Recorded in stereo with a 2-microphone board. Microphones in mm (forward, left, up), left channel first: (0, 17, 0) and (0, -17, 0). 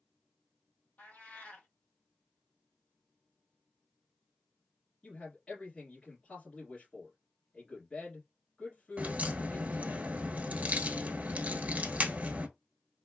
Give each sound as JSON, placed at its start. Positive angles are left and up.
{"t": 1.0, "sound": "a cat meowing", "side_deg": 60, "distance_m": 1.5}
{"t": 5.0, "sound": "a man speaking", "side_deg": 35, "distance_m": 2.0}
{"t": 9.0, "sound": "a crack", "side_deg": -50, "distance_m": 0.8}